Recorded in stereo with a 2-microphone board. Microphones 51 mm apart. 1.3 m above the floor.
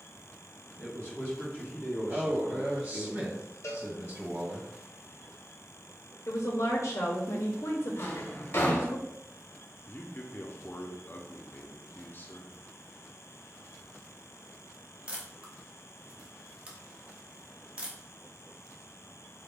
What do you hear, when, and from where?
0.8 s a man speaking: 40° right (ahead or behind), 1.8 m
2.1 s a man speaking: 30° right (ahead or behind), 1.3 m
3.6 s a cowbell: 65° left (ahead or behind), 0.7 m
6.3 s a woman speaking: 70° left (ahead or behind), 0.6 m
8.0 s a drawer: 50° left (ahead or behind), 0.8 m
9.9 s a man speaking: 45° left (ahead or behind), 0.6 m
15.1 s a camera shutter: 25° right (ahead or behind), 0.7 m